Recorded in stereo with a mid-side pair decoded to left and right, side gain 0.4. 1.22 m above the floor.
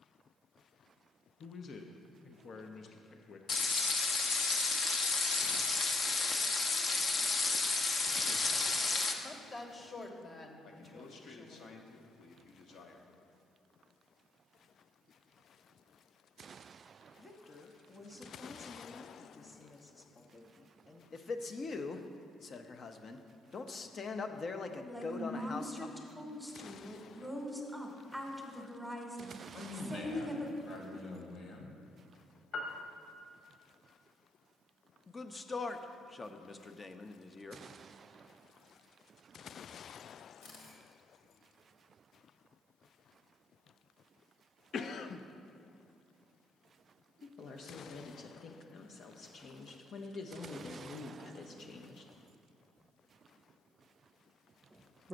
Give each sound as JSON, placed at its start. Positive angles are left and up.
{"t": 1.4, "sound": "a man speaking", "azimuth_deg": 50, "distance_m": 0.7}
{"t": 3.5, "sound": "frying", "azimuth_deg": 45, "distance_m": 0.8}
{"t": 9.2, "sound": "a woman speaking", "azimuth_deg": 35, "distance_m": 1.1}
{"t": 10.6, "sound": "a man speaking", "azimuth_deg": 65, "distance_m": 1.0}
{"t": 17.2, "sound": "a woman speaking", "azimuth_deg": 40, "distance_m": 0.7}
{"t": 21.1, "sound": "a man speaking", "azimuth_deg": 45, "distance_m": 0.6}
{"t": 24.9, "sound": "a woman speaking", "azimuth_deg": -10, "distance_m": 1.0}
{"t": 29.5, "sound": "a man speaking", "azimuth_deg": 60, "distance_m": 1.5}
{"t": 32.5, "sound": "a piano", "azimuth_deg": 55, "distance_m": 1.3}
{"t": 35.1, "sound": "a man speaking", "azimuth_deg": 25, "distance_m": 0.6}
{"t": 40.4, "sound": "a camera shutter", "azimuth_deg": 70, "distance_m": 1.7}
{"t": 44.7, "sound": "a cough", "azimuth_deg": 60, "distance_m": 0.5}
{"t": 47.2, "sound": "a woman speaking", "azimuth_deg": 60, "distance_m": 0.6}
{"t": 52.8, "sound": "writing", "azimuth_deg": -25, "distance_m": 0.6}